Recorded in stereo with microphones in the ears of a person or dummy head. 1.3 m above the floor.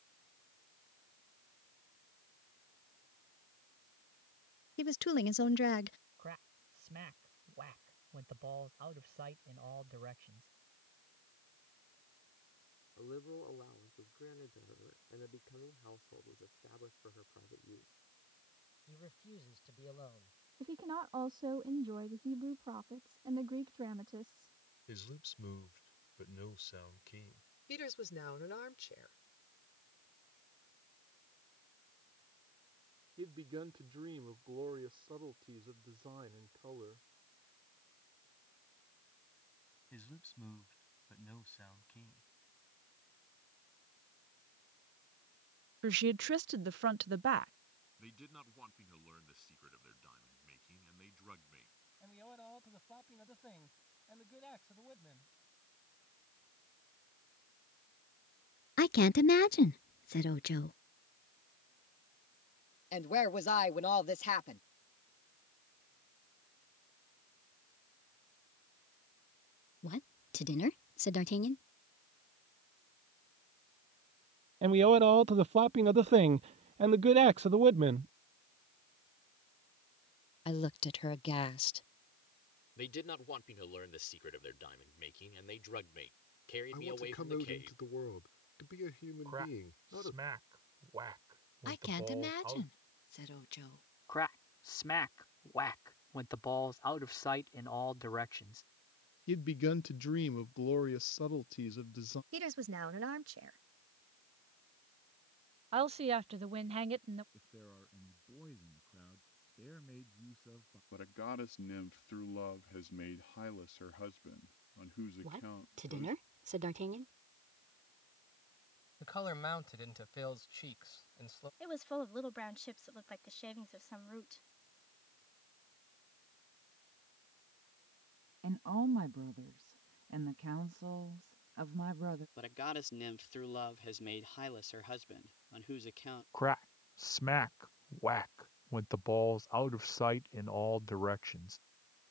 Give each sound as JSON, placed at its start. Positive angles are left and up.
{"t": 4.8, "sound": "a woman speaking", "side_deg": 60}
{"t": 6.2, "sound": "a man speaking", "side_deg": -55}
{"t": 13.0, "sound": "a man speaking", "side_deg": 80}
{"t": 18.9, "sound": "a man speaking", "side_deg": 30}
{"t": 20.6, "sound": "a woman speaking", "side_deg": -25}
{"t": 24.9, "sound": "a man speaking", "side_deg": 55}
{"t": 27.7, "sound": "a woman speaking", "side_deg": 60}
{"t": 33.2, "sound": "a man speaking", "side_deg": -25}
{"t": 39.9, "sound": "a man speaking", "side_deg": 10}
{"t": 45.8, "sound": "a woman speaking", "side_deg": -70}
{"t": 48.0, "sound": "a man speaking", "side_deg": 0}
{"t": 52.0, "sound": "a man speaking", "side_deg": 5}
{"t": 58.8, "sound": "a woman speaking", "side_deg": 40}
{"t": 62.9, "sound": "a woman speaking", "side_deg": 40}
{"t": 69.8, "sound": "a woman speaking", "side_deg": 35}
{"t": 74.6, "sound": "a man speaking", "side_deg": -35}
{"t": 80.5, "sound": "a woman speaking", "side_deg": 25}
{"t": 82.8, "sound": "a man speaking", "side_deg": 50}
{"t": 86.7, "sound": "a man speaking", "side_deg": 65}
{"t": 89.2, "sound": "a man speaking", "side_deg": -20}
{"t": 91.7, "sound": "a woman speaking", "side_deg": 55}
{"t": 94.1, "sound": "a man speaking", "side_deg": 20}
{"t": 99.3, "sound": "a man speaking", "side_deg": 65}
{"t": 102.3, "sound": "a woman speaking", "side_deg": -75}
{"t": 105.7, "sound": "a woman speaking", "side_deg": -35}
{"t": 107.3, "sound": "a man speaking", "side_deg": 5}
{"t": 110.9, "sound": "a man speaking", "side_deg": 65}
{"t": 115.2, "sound": "a woman speaking", "side_deg": -40}
{"t": 119.0, "sound": "a man speaking", "side_deg": 25}
{"t": 121.6, "sound": "a woman speaking", "side_deg": 5}
{"t": 128.4, "sound": "a woman speaking", "side_deg": -80}
{"t": 132.4, "sound": "a man speaking", "side_deg": 40}
{"t": 136.3, "sound": "a man speaking", "side_deg": 15}